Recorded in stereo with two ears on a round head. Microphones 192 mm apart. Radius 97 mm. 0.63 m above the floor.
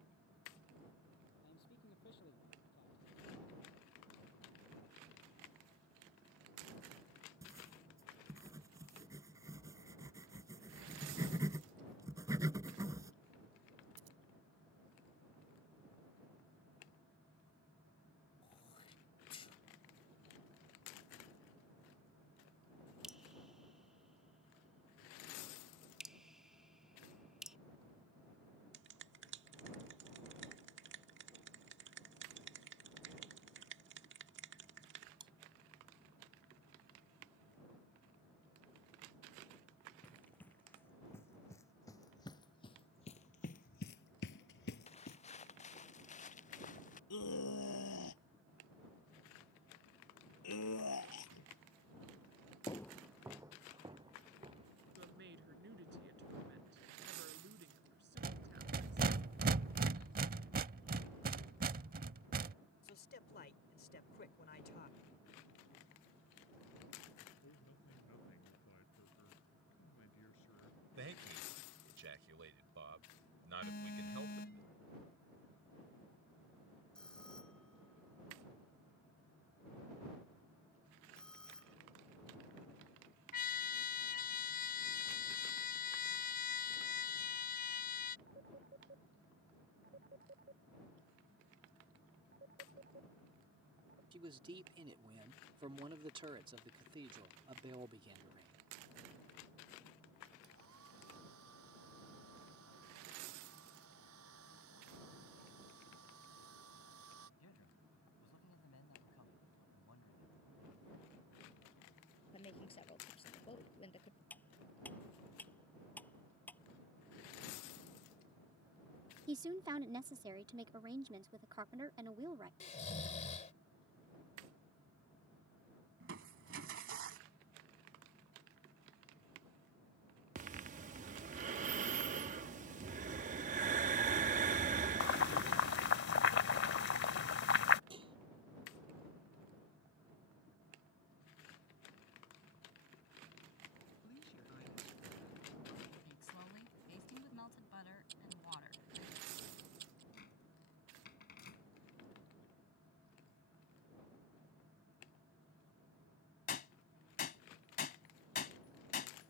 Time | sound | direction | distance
1.4 | a man speaking | 50° left (ahead or behind) | ?
7.4 | writing | 15° right (ahead or behind) | ?
14.0 | scissors | 75° right (ahead or behind) | ?
18.4 | throat clearing | 25° left (ahead or behind) | ?
23.0 | dripping | centre (ahead or behind) | ?
28.7 | a finger snap | 55° right (ahead or behind) | ?
35.2 | chewing | 25° right (ahead or behind) | ?
40.0 | running footsteps | 5° left (ahead or behind) | ?
44.9 | footsteps | 30° left (ahead or behind) | ?
47.1 | a scream | 85° left | ?
52.7 | footsteps | 20° left (ahead or behind) | ?
55.0 | a woman speaking | 55° right (ahead or behind) | ?
58.2 | a rattle | 40° right (ahead or behind) | ?
62.8 | a man speaking | 50° left (ahead or behind) | ?
67.4 | a man speaking | 75° left (ahead or behind) | ?
71.0 | a man speaking | 55° right (ahead or behind) | ?
73.6 | an alarm | 45° left (ahead or behind) | ?
77.0 | a bell | 5° left (ahead or behind) | ?
83.3 | a trumpet | 40° left (ahead or behind) | ?
88.3 | a phone ringing | 40° right (ahead or behind) | ?
94.1 | a man speaking | 20° right (ahead or behind) | ?
100.4 | a hair dryer | 65° right (ahead or behind) | ?
107.4 | a man speaking | 75° left (ahead or behind) | ?
112.3 | a woman speaking | 25° left (ahead or behind) | ?
114.3 | cutlery clinking | 5° left (ahead or behind) | ?
119.3 | a woman speaking | 20° right (ahead or behind) | ?
122.6 | snoring | 35° left (ahead or behind) | ?
126.0 | crushing | 55° right (ahead or behind) | ?
130.3 | breathing | 35° right (ahead or behind) | ?
135.0 | boiling | 50° left (ahead or behind) | ?
137.9 | dishes clattering | 25° right (ahead or behind) | ?
144.0 | a man speaking | 55° left (ahead or behind) | ?
146.1 | a woman speaking | 65° left (ahead or behind) | ?
148.1 | ticking | 45° right (ahead or behind) | ?
150.1 | a cupboard door | 50° left (ahead or behind) | ?
156.5 | a gunshot | 40° left (ahead or behind) | ?